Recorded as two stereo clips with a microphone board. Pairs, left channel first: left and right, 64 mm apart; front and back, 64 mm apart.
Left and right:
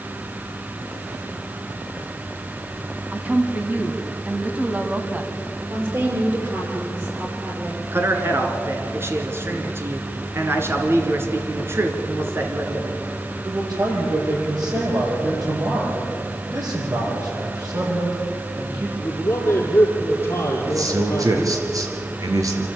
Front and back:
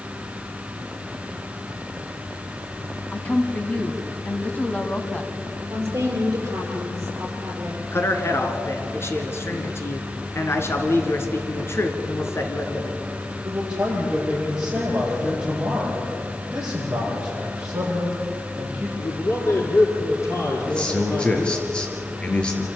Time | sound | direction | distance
3.1 | a woman speaking | 45° right | 1.7 m
5.7 | a woman speaking | 130° right | 5 m
7.9 | a man speaking | 45° right | 2.5 m
13.4 | a man speaking | 105° right | 8 m
19.0 | a man speaking | 40° left | 4 m
20.6 | a man speaking | 75° right | 3.5 m